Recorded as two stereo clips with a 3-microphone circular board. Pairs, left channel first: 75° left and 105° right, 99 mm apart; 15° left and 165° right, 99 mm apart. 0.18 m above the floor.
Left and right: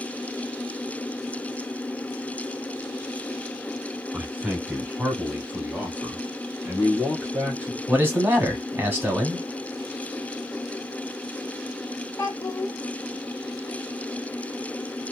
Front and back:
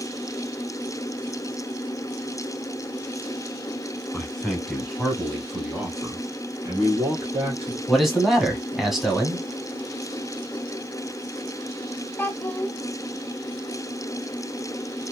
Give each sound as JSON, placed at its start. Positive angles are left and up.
{"t": 4.1, "sound": "a man speaking", "azimuth_deg": -45, "distance_m": 1.2}
{"t": 7.9, "sound": "a man speaking", "azimuth_deg": -85, "distance_m": 1.2}
{"t": 12.2, "sound": "a child speaking", "azimuth_deg": 65, "distance_m": 0.6}